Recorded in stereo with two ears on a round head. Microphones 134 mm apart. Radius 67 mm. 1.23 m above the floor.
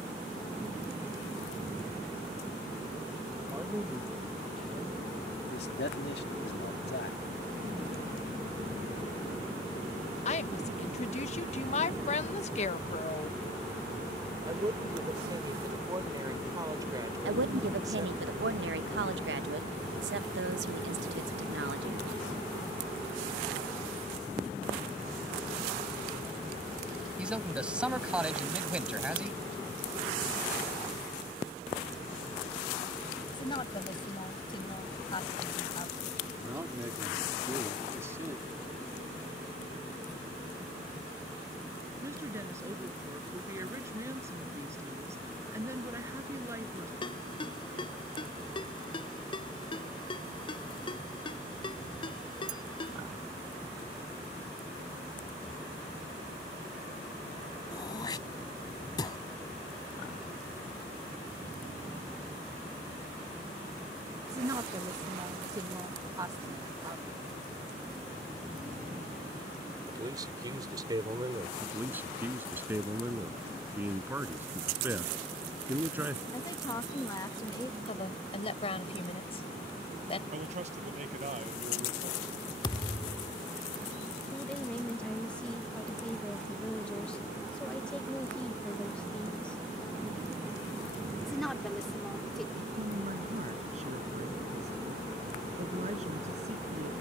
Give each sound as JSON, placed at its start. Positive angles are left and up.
{"t": 3.4, "sound": "a man speaking", "side_deg": -20}
{"t": 5.5, "sound": "a man speaking", "side_deg": 75}
{"t": 10.2, "sound": "a woman speaking", "side_deg": 45}
{"t": 14.4, "sound": "a woman speaking", "side_deg": -25}
{"t": 17.2, "sound": "a woman speaking", "side_deg": -85}
{"t": 27.2, "sound": "a man speaking", "side_deg": -10}
{"t": 33.3, "sound": "a woman speaking", "side_deg": 35}
{"t": 36.4, "sound": "a man speaking", "side_deg": -20}
{"t": 42.0, "sound": "a woman speaking", "side_deg": -20}
{"t": 47.0, "sound": "a ringtone", "side_deg": 35}
{"t": 52.5, "sound": "a clink", "side_deg": -35}
{"t": 57.7, "sound": "throat clearing", "side_deg": 30}
{"t": 64.3, "sound": "a woman speaking", "side_deg": -25}
{"t": 69.9, "sound": "a man speaking", "side_deg": -25}
{"t": 71.6, "sound": "a man speaking", "side_deg": -15}
{"t": 76.3, "sound": "a woman speaking", "side_deg": 25}
{"t": 77.8, "sound": "a woman speaking", "side_deg": 40}
{"t": 80.3, "sound": "a man speaking", "side_deg": -50}
{"t": 82.6, "sound": "a thud", "side_deg": 30}
{"t": 84.3, "sound": "a woman speaking", "side_deg": 10}
{"t": 91.2, "sound": "a woman speaking", "side_deg": 0}
{"t": 92.6, "sound": "a man speaking", "side_deg": -50}